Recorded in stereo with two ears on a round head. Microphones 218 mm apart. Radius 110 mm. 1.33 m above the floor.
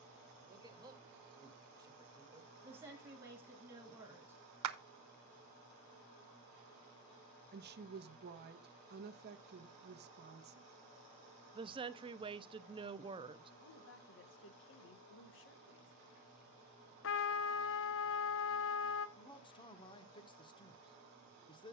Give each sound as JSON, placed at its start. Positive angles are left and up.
{"t": 0.5, "sound": "a man speaking", "side_deg": -15, "distance_m": 2.5}
{"t": 2.6, "sound": "a woman speaking", "side_deg": -10, "distance_m": 6.0}
{"t": 4.6, "sound": "a clap", "side_deg": -80, "distance_m": 1.1}
{"t": 7.5, "sound": "a woman speaking", "side_deg": -45, "distance_m": 1.1}
{"t": 11.6, "sound": "a woman speaking", "side_deg": -20, "distance_m": 0.7}
{"t": 13.6, "sound": "a woman speaking", "side_deg": 55, "distance_m": 1.7}
{"t": 17.0, "sound": "a trumpet", "side_deg": 55, "distance_m": 0.9}
{"t": 19.2, "sound": "a man speaking", "side_deg": 20, "distance_m": 1.2}